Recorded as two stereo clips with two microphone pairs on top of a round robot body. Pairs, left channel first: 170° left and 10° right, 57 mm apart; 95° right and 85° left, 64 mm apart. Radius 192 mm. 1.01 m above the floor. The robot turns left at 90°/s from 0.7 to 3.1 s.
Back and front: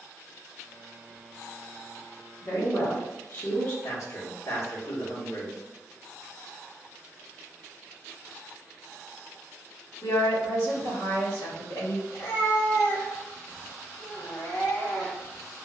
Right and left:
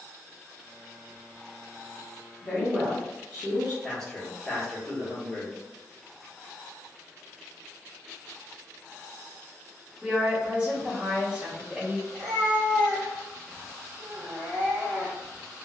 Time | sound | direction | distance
2.4 | a woman speaking | 165° right | 1.0 m
3.8 | a man speaking | straight behind | 1.3 m
10.0 | a woman speaking | 160° left | 1.3 m
12.1 | a cat meowing | 145° left | 1.2 m